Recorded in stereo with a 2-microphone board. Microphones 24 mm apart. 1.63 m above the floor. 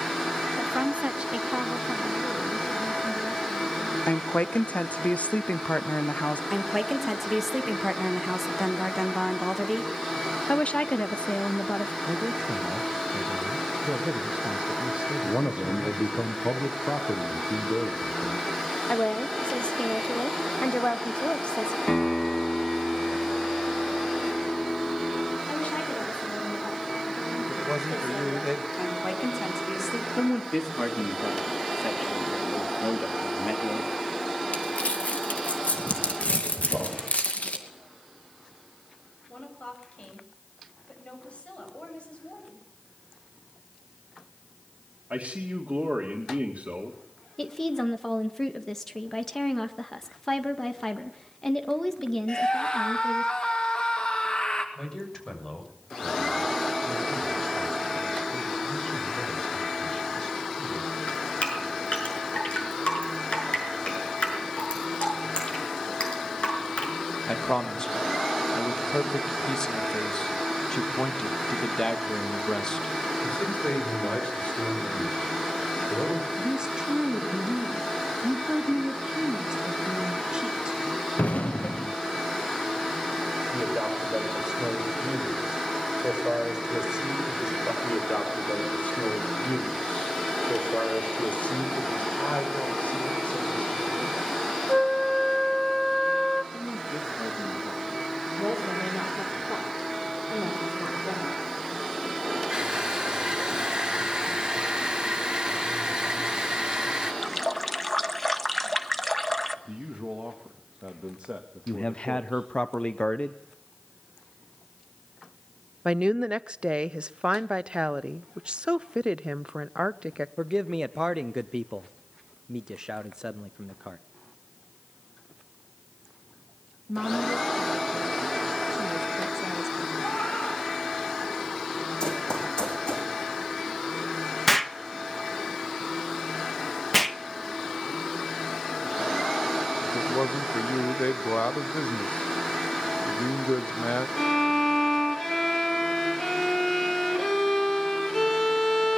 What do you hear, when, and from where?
0.6 s a woman speaking: 75° right (ahead or behind), 1.1 m; by 4.0 s 25° left (ahead or behind), 3.5 m
4.1 s a woman speaking: 80° left, 0.6 m
6.5 s a woman speaking: centre (ahead or behind), 2 m
10.5 s a woman speaking: 65° left (ahead or behind), 0.6 m
12.1 s a man speaking: 60° right (ahead or behind), 1.4 m
15.2 s a man speaking: 65° left (ahead or behind), 1.4 m
18.9 s a woman speaking: 50° left (ahead or behind), 1.0 m
21.9 s a piano: 25° left (ahead or behind), 1.6 m
25.5 s a woman speaking: 70° left (ahead or behind), 6 m
27.4 s a man speaking: 5° right (ahead or behind), 1.7 m
28.8 s a woman speaking: 5° left (ahead or behind), 4.5 m
30.2 s a man speaking: 10° left (ahead or behind), 2.5 m
34.5 s crumpling: 85° left, 2.5 m
36.6 s a drawer: 25° left (ahead or behind), 10 m
39.3 s a woman speaking: 55° left (ahead or behind), 7.5 m
45.1 s a man speaking: 80° right, 2.5 m
47.4 s a woman speaking: 15° left (ahead or behind), 1.6 m
52.3 s a scream: 40° left (ahead or behind), 1.8 m
54.8 s a man speaking: 25° left (ahead or behind), 6.5 m
61.1 s dripping: 50° left (ahead or behind), 7 m
67.3 s a man speaking: 30° left (ahead or behind), 1.5 m
73.2 s a man speaking: 60° left (ahead or behind), 7 m
76.4 s a woman speaking: 35° right (ahead or behind), 4.5 m
81.2 s an explosion: 80° left, 0.7 m
83.5 s a man speaking: 30° right (ahead or behind), 8 m
87.8 s a man speaking: 80° left, 4.5 m
92.2 s a woman speaking: 85° left, 6 m
94.7 s a flute: 20° left (ahead or behind), 2.5 m
96.5 s a man speaking: 5° left (ahead or behind), 2 m
98.4 s a woman speaking: 15° left (ahead or behind), 5.5 m
102.5 s crushing: 30° right (ahead or behind), 9 m
107.2 s a running tap: 10° left (ahead or behind), 1.2 m
109.7 s a man speaking: 50° right (ahead or behind), 1.7 m
111.7 s a man speaking: 50° left (ahead or behind), 0.8 m
115.8 s a woman speaking: 45° right (ahead or behind), 0.6 m
120.4 s a man speaking: 30° right (ahead or behind), 0.6 m
126.9 s a woman speaking: 15° right (ahead or behind), 2.5 m
130.0 s a cat meowing: 70° left (ahead or behind), 3 m
132.0 s running footsteps: 45° left (ahead or behind), 6 m
134.5 s an explosion: 10° left (ahead or behind), 1.0 m
139.8 s a man speaking: 70° left (ahead or behind), 0.6 m
144.2 s a violin: 15° left (ahead or behind), 2.5 m